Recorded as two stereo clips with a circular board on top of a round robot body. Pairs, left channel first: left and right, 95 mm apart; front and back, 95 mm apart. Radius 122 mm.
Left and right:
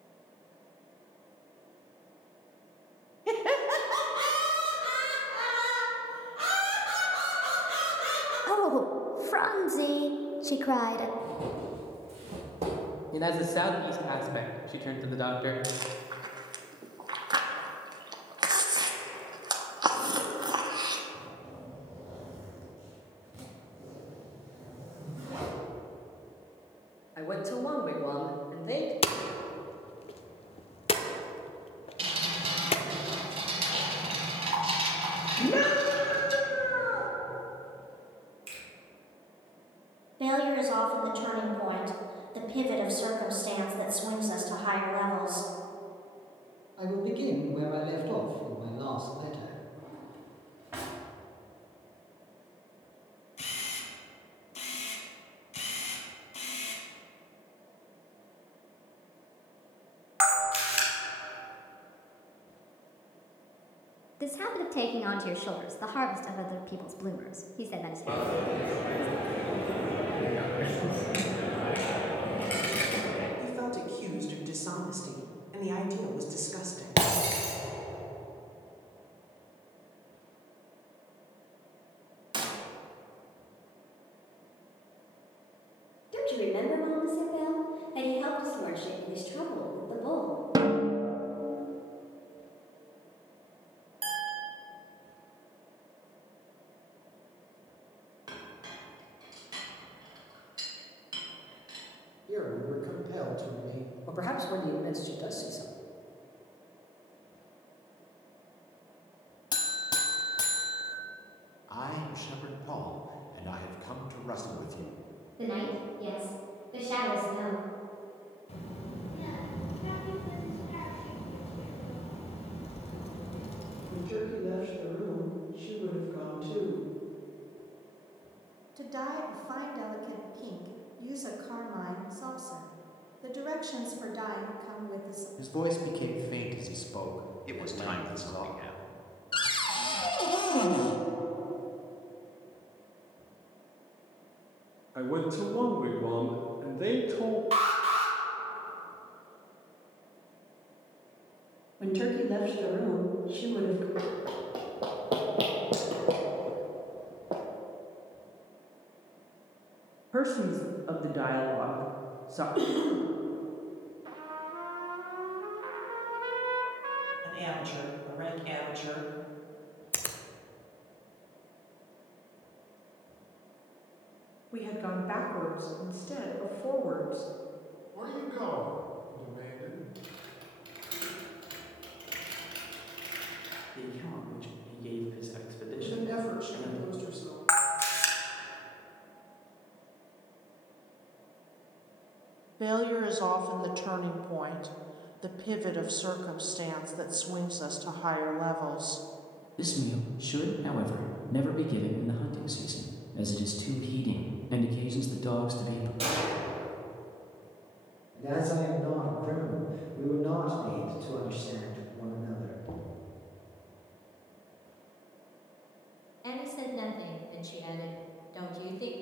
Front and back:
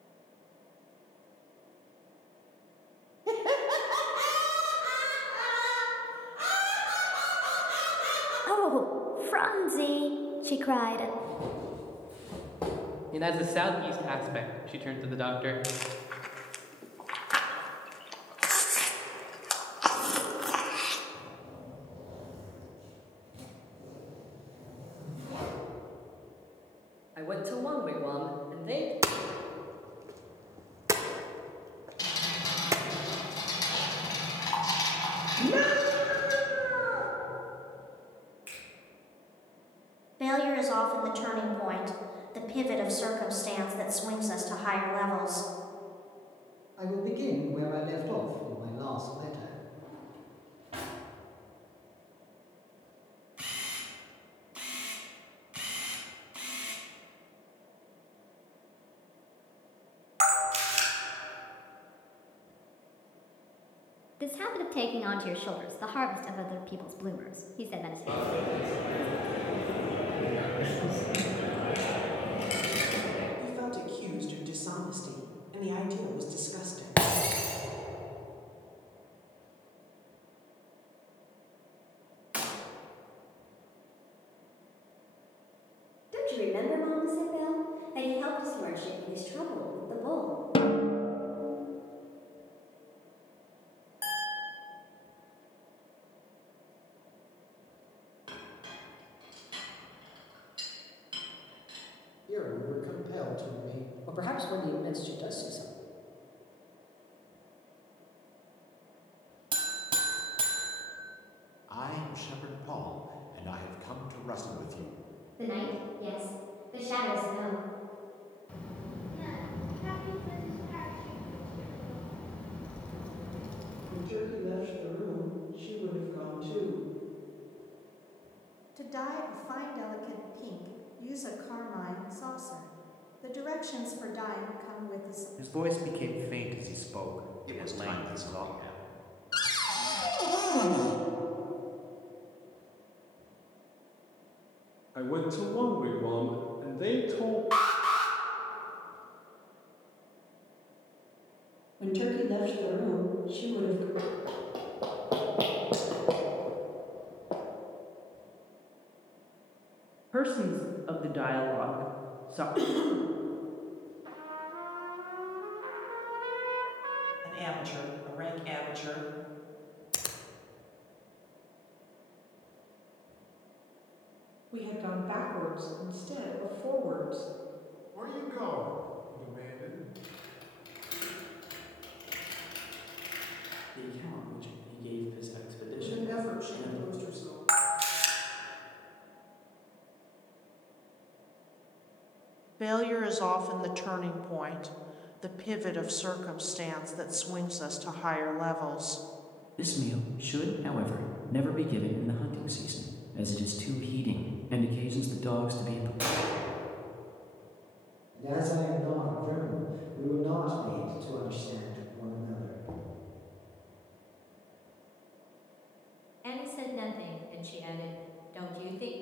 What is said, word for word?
Oh, Franzi, she cried. It has a southeast aspect, she turned to the doctor. I went to one wigwam, and they... No! Failure is often the turning point, the pivot of circumstance that swings us to higher levels. I will begin where I left off with my last letter. This habit of taking onto your shoulders the harvest of other people's bloomers, he said meditatively. He felt accused of dishonesty, and the idea was disgusting. Don't you remember, Mama said Belle, that he helped his lordship in his trouble with the bull? Here we were compelled to remain. Or perhaps Wendy admits she does see something. I am Shepherd Paul, and I have come to wrestle with you. The night, yes. The shadows, no. When Turkey left the room, she would have gone too. To dye a fine, delicate pink, use a carmine saucer. The directions for dyeing come with this. His voice became faint as he spoke. It was time for something happened. I went to one wigwam, and they told... When Turkey left the room, she would have... Persons of the dialogue. Sorry. An amateur, a rank amateur. We had gone backwards instead of forwards. Where are you going? He demanded. The account which he gave this expedition. An effort she composed herself. Failure is often the turning point, the pivot of circumstance that swings us to higher levels. This meal should, however, never be given in the hunting season, as it is too heating and occasions the dogs to be in the... And as I am not a criminal, we were not made to understand one another. Annie said nothing, and she added, "Don't you think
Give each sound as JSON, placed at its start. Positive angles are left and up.
{"t": 3.3, "sound": "laughter", "azimuth_deg": 170, "distance_m": 0.8}
{"t": 8.5, "sound": "a woman speaking", "azimuth_deg": 60, "distance_m": 0.8}
{"t": 11.2, "sound": "footsteps", "azimuth_deg": -130, "distance_m": 3.0}
{"t": 13.1, "sound": "a man speaking", "azimuth_deg": 105, "distance_m": 1.2}
{"t": 15.6, "sound": "chewing", "azimuth_deg": -85, "distance_m": 0.9}
{"t": 21.1, "sound": "a zipper", "azimuth_deg": -155, "distance_m": 3.0}
{"t": 27.2, "sound": "a man speaking", "azimuth_deg": 125, "distance_m": 1.5}
{"t": 29.0, "sound": "hammering", "azimuth_deg": 115, "distance_m": 0.5}
{"t": 32.0, "sound": "dripping", "azimuth_deg": -60, "distance_m": 1.2}
{"t": 35.4, "sound": "a scream", "azimuth_deg": 135, "distance_m": 1.3}
{"t": 38.5, "sound": "a finger snap", "azimuth_deg": -110, "distance_m": 3.0}
{"t": 40.2, "sound": "a woman speaking", "azimuth_deg": -95, "distance_m": 1.6}
{"t": 46.8, "sound": "a man speaking", "azimuth_deg": -120, "distance_m": 1.9}
{"t": 49.8, "sound": "a drawer", "azimuth_deg": -155, "distance_m": 2.5}
{"t": 53.4, "sound": "a camera shutter", "azimuth_deg": 100, "distance_m": 1.0}
{"t": 60.2, "sound": "a camera shutter", "azimuth_deg": -165, "distance_m": 2.5}
{"t": 64.2, "sound": "a woman speaking", "azimuth_deg": 60, "distance_m": 0.7}
{"t": 68.1, "sound": "a dropped coin", "azimuth_deg": 15, "distance_m": 0.8}
{"t": 73.4, "sound": "a woman speaking", "azimuth_deg": -150, "distance_m": 1.6}
{"t": 77.0, "sound": "breaking glass", "azimuth_deg": -75, "distance_m": 1.2}
{"t": 82.3, "sound": "a gunshot", "azimuth_deg": -110, "distance_m": 1.6}
{"t": 86.1, "sound": "a woman speaking", "azimuth_deg": 70, "distance_m": 2.0}
{"t": 90.5, "sound": "a snare drum", "azimuth_deg": -35, "distance_m": 0.8}
{"t": 94.0, "sound": "a clink", "azimuth_deg": -115, "distance_m": 2.5}
{"t": 98.3, "sound": "a clink", "azimuth_deg": -140, "distance_m": 2.0}
{"t": 102.3, "sound": "a man speaking", "azimuth_deg": -45, "distance_m": 1.9}
{"t": 104.1, "sound": "a man speaking", "azimuth_deg": 35, "distance_m": 1.5}
{"t": 109.5, "sound": "a buzzer", "azimuth_deg": 140, "distance_m": 0.7}
{"t": 111.7, "sound": "a man speaking", "azimuth_deg": 45, "distance_m": 1.5}
{"t": 115.4, "sound": "a woman speaking", "azimuth_deg": -120, "distance_m": 2.5}
{"t": 118.5, "sound": "a child speaking", "azimuth_deg": 80, "distance_m": 1.5}
{"t": 123.9, "sound": "a woman speaking", "azimuth_deg": -160, "distance_m": 3.0}
{"t": 128.8, "sound": "a woman speaking", "azimuth_deg": -50, "distance_m": 1.5}
{"t": 135.4, "sound": "a man speaking", "azimuth_deg": 115, "distance_m": 1.1}
{"t": 137.5, "sound": "a man speaking", "azimuth_deg": 165, "distance_m": 1.5}
{"t": 139.3, "sound": "a cupboard door", "azimuth_deg": 50, "distance_m": 0.5}
{"t": 144.9, "sound": "a man speaking", "azimuth_deg": -40, "distance_m": 1.0}
{"t": 147.5, "sound": "an alarm", "azimuth_deg": -85, "distance_m": 1.6}
{"t": 151.8, "sound": "a woman speaking", "azimuth_deg": -10, "distance_m": 2.5}
{"t": 153.9, "sound": "running footsteps", "azimuth_deg": -140, "distance_m": 1.7}
{"t": 160.1, "sound": "a man speaking", "azimuth_deg": -115, "distance_m": 1.0}
{"t": 162.6, "sound": "a cough", "azimuth_deg": -90, "distance_m": 1.8}
{"t": 164.1, "sound": "a trumpet", "azimuth_deg": -135, "distance_m": 0.8}
{"t": 167.2, "sound": "a man speaking", "azimuth_deg": -90, "distance_m": 3.0}
{"t": 169.9, "sound": "a finger snap", "azimuth_deg": 25, "distance_m": 0.8}
{"t": 174.5, "sound": "a woman speaking", "azimuth_deg": 160, "distance_m": 1.6}
{"t": 177.9, "sound": "a man speaking", "azimuth_deg": -115, "distance_m": 2.5}
{"t": 179.9, "sound": "typing on a keyboard", "azimuth_deg": -50, "distance_m": 1.6}
{"t": 183.8, "sound": "a man speaking", "azimuth_deg": 15, "distance_m": 2.0}
{"t": 185.8, "sound": "a woman speaking", "azimuth_deg": -115, "distance_m": 3.0}
{"t": 187.5, "sound": "a camera shutter", "azimuth_deg": 160, "distance_m": 1.1}
{"t": 192.6, "sound": "a woman speaking", "azimuth_deg": -95, "distance_m": 0.8}
{"t": 199.6, "sound": "a man speaking", "azimuth_deg": 65, "distance_m": 1.1}
{"t": 206.0, "sound": "a gunshot", "azimuth_deg": -105, "distance_m": 2.5}
{"t": 208.2, "sound": "a man speaking", "azimuth_deg": -160, "distance_m": 2.0}
{"t": 212.7, "sound": "knocking", "azimuth_deg": 115, "distance_m": 1.1}
{"t": 216.2, "sound": "a woman speaking", "azimuth_deg": 60, "distance_m": 1.6}